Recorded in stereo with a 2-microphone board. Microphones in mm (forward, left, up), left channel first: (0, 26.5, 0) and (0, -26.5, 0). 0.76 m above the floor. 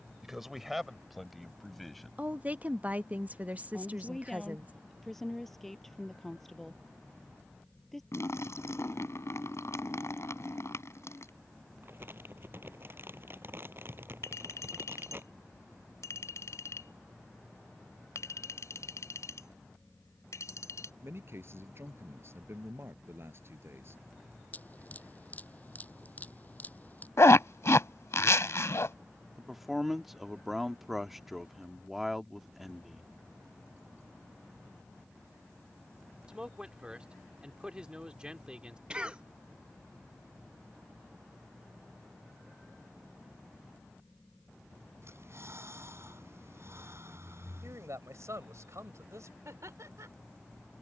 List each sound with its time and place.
0.2 s a man speaking: 5° right (ahead or behind); by 2.1 s 5° left (ahead or behind)
2.2 s a woman speaking: 30° right (ahead or behind)
3.7 s a woman speaking: 10° left (ahead or behind)
8.1 s a splash: 55° left (ahead or behind)
11.8 s crumpling: 40° right (ahead or behind)
14.2 s a clink: 70° left (ahead or behind)
21.0 s a man speaking: 45° right (ahead or behind)
24.5 s dripping: 35° left (ahead or behind)
27.2 s a zipper: 65° left (ahead or behind)
29.4 s a man speaking: 5° right (ahead or behind)
36.3 s a man speaking: 15° right (ahead or behind)
38.9 s a cough: 20° right (ahead or behind)
45.0 s breathing: 55° right (ahead or behind)
47.6 s a man speaking: 65° right (ahead or behind)
49.5 s laughter: 70° right (ahead or behind)